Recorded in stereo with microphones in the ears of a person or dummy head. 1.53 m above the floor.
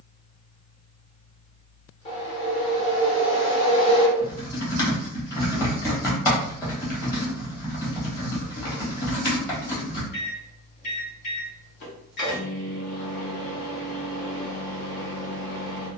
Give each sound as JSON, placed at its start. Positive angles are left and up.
{"t": 2.0, "sound": "a whoosh", "side_deg": 30, "distance_m": 1.2}
{"t": 4.2, "sound": "typing on a keyboard", "side_deg": 20, "distance_m": 1.3}
{"t": 10.1, "sound": "a microwave", "side_deg": 55, "distance_m": 1.3}